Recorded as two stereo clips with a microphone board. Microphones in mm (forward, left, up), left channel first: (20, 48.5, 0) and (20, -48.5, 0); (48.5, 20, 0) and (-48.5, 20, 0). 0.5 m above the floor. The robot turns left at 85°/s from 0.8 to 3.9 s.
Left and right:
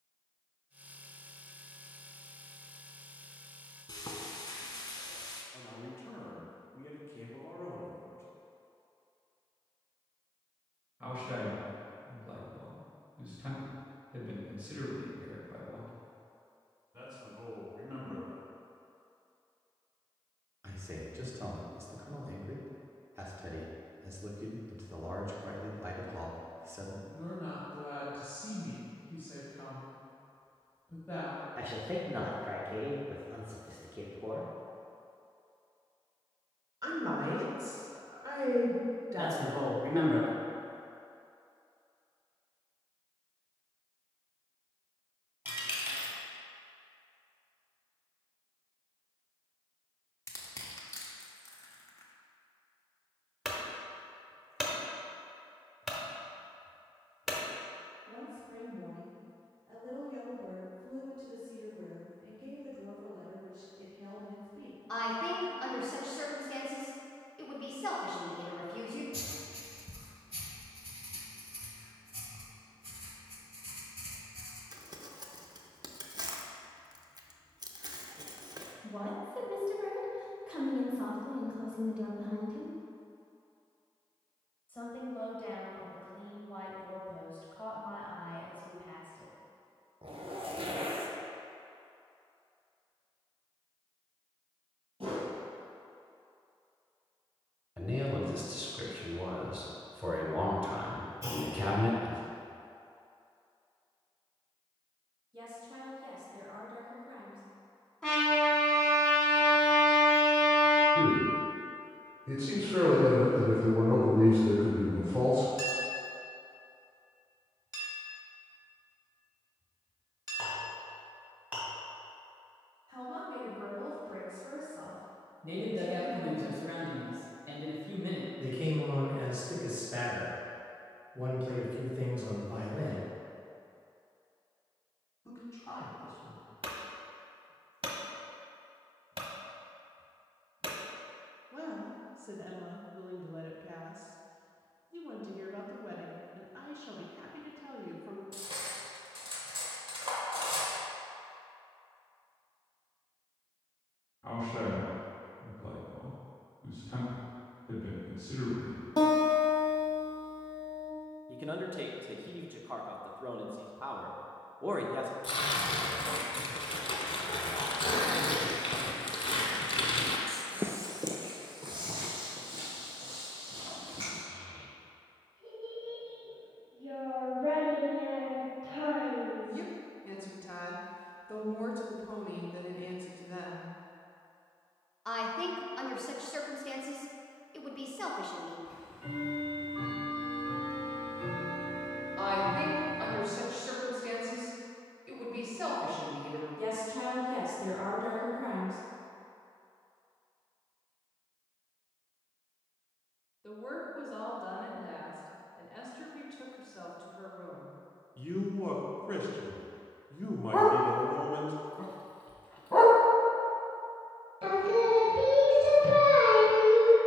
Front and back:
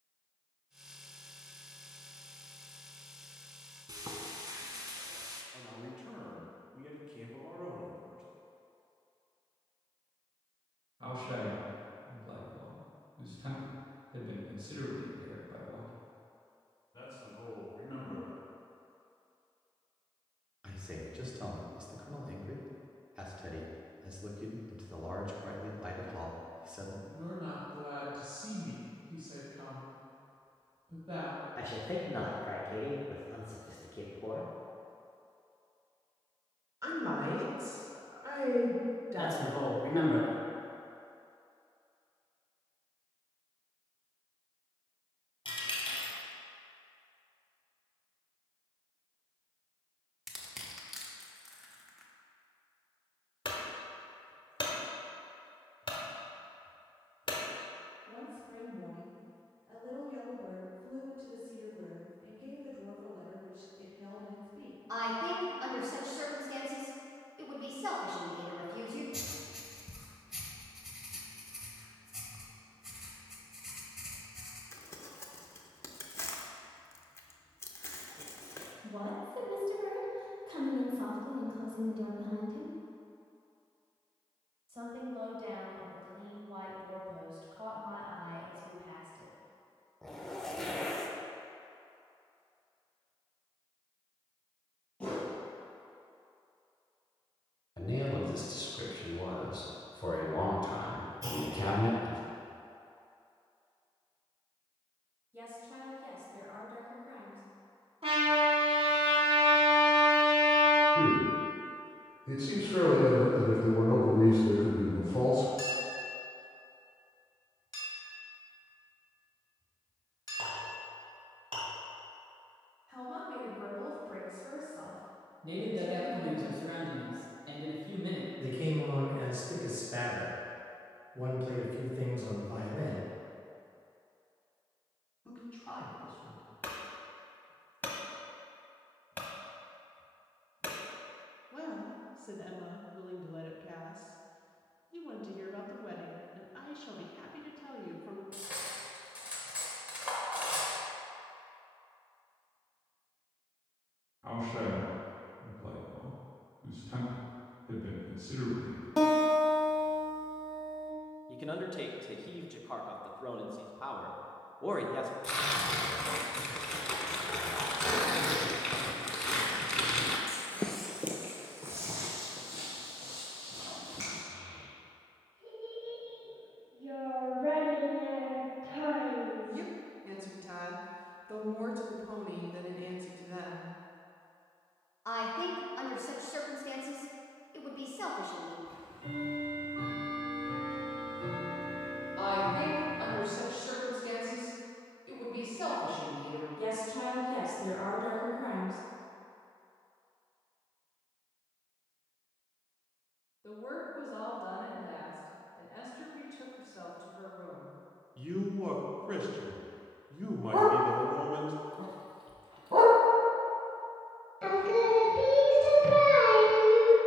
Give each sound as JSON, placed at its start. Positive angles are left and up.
{"t": 3.9, "sound": "frying", "azimuth_deg": 135, "distance_m": 0.9}
{"t": 5.5, "sound": "a man speaking", "azimuth_deg": 105, "distance_m": 1.1}
{"t": 11.0, "sound": "a man speaking", "azimuth_deg": -165, "distance_m": 2.0}
{"t": 16.9, "sound": "a man speaking", "azimuth_deg": -50, "distance_m": 2.5}
{"t": 20.6, "sound": "a man speaking", "azimuth_deg": -115, "distance_m": 1.0}
{"t": 27.1, "sound": "a woman speaking", "azimuth_deg": 165, "distance_m": 2.0}
{"t": 31.6, "sound": "a man speaking", "azimuth_deg": -40, "distance_m": 0.8}
{"t": 36.8, "sound": "a woman speaking", "azimuth_deg": -135, "distance_m": 1.3}
{"t": 39.2, "sound": "a man speaking", "azimuth_deg": -45, "distance_m": 1.3}
{"t": 45.5, "sound": "a dropped coin", "azimuth_deg": -25, "distance_m": 1.6}
{"t": 50.3, "sound": "crushing", "azimuth_deg": 95, "distance_m": 0.9}
{"t": 53.5, "sound": "a clunk", "azimuth_deg": 0, "distance_m": 1.1}
{"t": 58.1, "sound": "a woman speaking", "azimuth_deg": -120, "distance_m": 1.9}
{"t": 64.9, "sound": "a woman speaking", "azimuth_deg": 165, "distance_m": 1.1}
{"t": 69.1, "sound": "writing", "azimuth_deg": -95, "distance_m": 1.1}
{"t": 74.7, "sound": "crumpling", "azimuth_deg": -55, "distance_m": 0.5}
{"t": 78.8, "sound": "a woman speaking", "azimuth_deg": -170, "distance_m": 1.6}
{"t": 84.7, "sound": "a woman speaking", "azimuth_deg": 160, "distance_m": 1.9}
{"t": 90.0, "sound": "a zipper", "azimuth_deg": -85, "distance_m": 0.6}
{"t": 95.0, "sound": "a whoosh", "azimuth_deg": -80, "distance_m": 2.0}
{"t": 97.8, "sound": "a man speaking", "azimuth_deg": -25, "distance_m": 1.8}
{"t": 101.2, "sound": "a clunk", "azimuth_deg": -140, "distance_m": 1.0}
{"t": 105.3, "sound": "a woman speaking", "azimuth_deg": -115, "distance_m": 2.0}
{"t": 108.0, "sound": "a trumpet", "azimuth_deg": 175, "distance_m": 1.9}
{"t": 111.0, "sound": "a man speaking", "azimuth_deg": -35, "distance_m": 1.7}
{"t": 115.6, "sound": "a clink", "azimuth_deg": -45, "distance_m": 2.5}
{"t": 120.4, "sound": "a clink", "azimuth_deg": -165, "distance_m": 1.7}
{"t": 122.9, "sound": "a woman speaking", "azimuth_deg": -100, "distance_m": 1.6}
{"t": 125.4, "sound": "a man speaking", "azimuth_deg": -150, "distance_m": 1.7}
{"t": 128.4, "sound": "a man speaking", "azimuth_deg": -145, "distance_m": 1.4}
{"t": 135.2, "sound": "a man speaking", "azimuth_deg": 65, "distance_m": 1.6}
{"t": 136.6, "sound": "a clunk", "azimuth_deg": -70, "distance_m": 0.9}
{"t": 141.5, "sound": "a woman speaking", "azimuth_deg": -70, "distance_m": 0.9}
{"t": 148.3, "sound": "cutlery clinking", "azimuth_deg": -105, "distance_m": 1.2}
{"t": 154.2, "sound": "a man speaking", "azimuth_deg": 140, "distance_m": 1.7}
{"t": 159.0, "sound": "a guitar", "azimuth_deg": 90, "distance_m": 0.9}
{"t": 161.3, "sound": "a man speaking", "azimuth_deg": -65, "distance_m": 0.7}
{"t": 165.2, "sound": "tearing paper", "azimuth_deg": 85, "distance_m": 0.9}
{"t": 170.3, "sound": "footsteps", "azimuth_deg": 15, "distance_m": 0.5}
{"t": 174.3, "sound": "a child speaking", "azimuth_deg": -130, "distance_m": 1.9}
{"t": 179.4, "sound": "a woman speaking", "azimuth_deg": 130, "distance_m": 1.1}
{"t": 185.1, "sound": "a woman speaking", "azimuth_deg": 15, "distance_m": 0.9}
{"t": 188.7, "sound": "ticking", "azimuth_deg": -175, "distance_m": 1.9}
{"t": 192.2, "sound": "a woman speaking", "azimuth_deg": -25, "distance_m": 1.7}
{"t": 196.6, "sound": "a woman speaking", "azimuth_deg": -35, "distance_m": 1.2}
{"t": 203.4, "sound": "a woman speaking", "azimuth_deg": 15, "distance_m": 1.3}
{"t": 208.2, "sound": "a man speaking", "azimuth_deg": 120, "distance_m": 0.8}
{"t": 210.5, "sound": "a dog barking", "azimuth_deg": 165, "distance_m": 1.0}
{"t": 214.4, "sound": "singing", "azimuth_deg": -80, "distance_m": 1.1}